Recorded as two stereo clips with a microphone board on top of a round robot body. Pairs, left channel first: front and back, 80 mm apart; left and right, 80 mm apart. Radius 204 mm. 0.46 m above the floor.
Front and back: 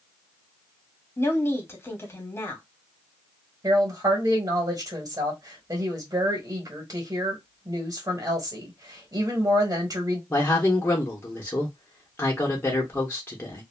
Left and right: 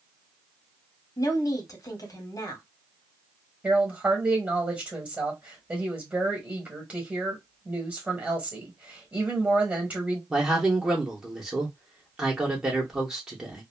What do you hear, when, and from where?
1.2 s a woman speaking: 55° left, 1.5 m
3.6 s a woman speaking: 160° right, 1.7 m
10.3 s a man speaking: 20° right, 1.4 m